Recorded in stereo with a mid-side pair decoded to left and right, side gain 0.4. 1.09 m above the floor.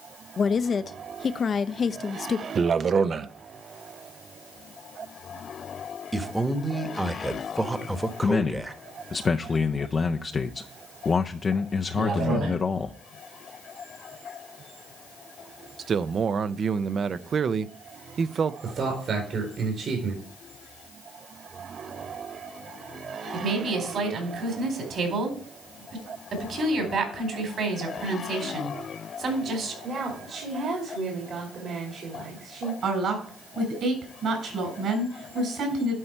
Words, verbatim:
What is it? He cried, hastily, stupidly. Ladrona. If only I had thought of a Kodak. Many, especially in the Atlantic states, Washington is hardly known at all. Still more, on viewing the matter clearly, he felt the thought factor in achievement. It may be a slight uncouthness at table, a peculiar backcountry phrase or pronunciation, some gesture. Now, she has really got the man she likes. She... Our luck with eight matchlock men were sent in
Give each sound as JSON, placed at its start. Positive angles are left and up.
{"t": 0.4, "sound": "a woman speaking", "azimuth_deg": 45, "distance_m": 0.6}
{"t": 2.5, "sound": "a man speaking", "azimuth_deg": -50, "distance_m": 0.6}
{"t": 6.1, "sound": "a man speaking", "azimuth_deg": -15, "distance_m": 1.2}
{"t": 8.2, "sound": "a man speaking", "azimuth_deg": 40, "distance_m": 0.5}
{"t": 11.9, "sound": "a man speaking", "azimuth_deg": -70, "distance_m": 5.0}
{"t": 15.8, "sound": "a man speaking", "azimuth_deg": -50, "distance_m": 0.6}
{"t": 18.6, "sound": "a man speaking", "azimuth_deg": -60, "distance_m": 4.0}
{"t": 23.3, "sound": "a woman speaking", "azimuth_deg": -65, "distance_m": 4.0}
{"t": 29.8, "sound": "a woman speaking", "azimuth_deg": -65, "distance_m": 3.0}
{"t": 32.8, "sound": "a woman speaking", "azimuth_deg": -65, "distance_m": 5.0}